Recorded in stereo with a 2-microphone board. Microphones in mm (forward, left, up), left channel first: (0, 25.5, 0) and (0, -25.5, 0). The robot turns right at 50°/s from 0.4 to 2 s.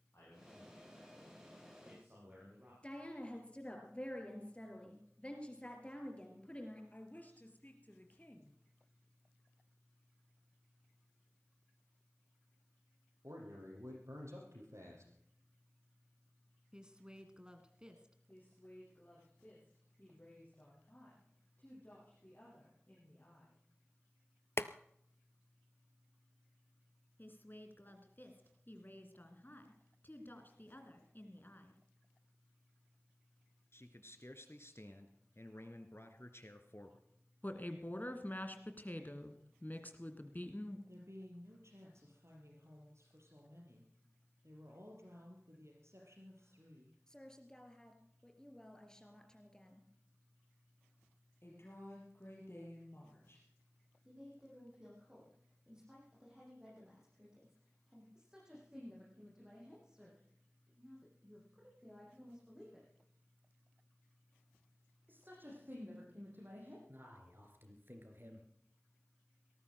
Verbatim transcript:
I don't know. It's somewhere in the rock. Diana had stood up very unsteadily. Then she sat down again, putting her... I wish to speak to the king. Ordinary wood burns up too fast. His suede gloved fist. His suede gloved fist he raised on high, to dot the other in the eye. His suede gloved fist he raised on high, to dot the other in the eye. She could scarcely stand, and Raymond brought her chair forward. Put a border of mashed potato mixed with the beaten... There being no chance of finding homes for so many, they were all drowned with the exception of three. Sir, said Galahad, wit you well I shall not turn again. A dry, grey day in March. He made the room feel cold, in spite of the heavy red damask curtains. And such a thing never came into my head, sir. Now that you have put it there, I can almost believe it. Such a thing never came into my head. I often think of him.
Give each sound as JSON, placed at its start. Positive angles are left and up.
{"t": 0.1, "sound": "a man speaking", "azimuth_deg": 135, "distance_m": 7.5}
{"t": 2.8, "sound": "a woman speaking", "side_deg": 25, "distance_m": 3.5}
{"t": 6.9, "sound": "a woman speaking", "side_deg": 30, "distance_m": 2.5}
{"t": 13.2, "sound": "a man speaking", "side_deg": -75, "distance_m": 6.5}
{"t": 16.7, "sound": "a woman speaking", "side_deg": -20, "distance_m": 1.5}
{"t": 18.3, "sound": "a woman speaking", "side_deg": 40, "distance_m": 7.5}
{"t": 24.6, "sound": "boiling", "side_deg": 60, "distance_m": 0.6}
{"t": 27.2, "sound": "a woman speaking", "side_deg": 40, "distance_m": 2.0}
{"t": 33.7, "sound": "a man speaking", "side_deg": 60, "distance_m": 1.8}
{"t": 37.4, "sound": "a woman speaking", "side_deg": 35, "distance_m": 1.6}
{"t": 40.9, "sound": "a woman speaking", "side_deg": -70, "distance_m": 4.0}
{"t": 47.1, "sound": "a woman speaking", "side_deg": 10, "distance_m": 2.5}
{"t": 51.4, "sound": "a woman speaking", "side_deg": 55, "distance_m": 4.5}
{"t": 54.0, "sound": "a woman speaking", "side_deg": -15, "distance_m": 7.0}
{"t": 58.1, "sound": "a woman speaking", "side_deg": -15, "distance_m": 9.5}
{"t": 65.1, "sound": "a woman speaking", "side_deg": -45, "distance_m": 7.5}
{"t": 66.9, "sound": "a man speaking", "side_deg": -45, "distance_m": 3.0}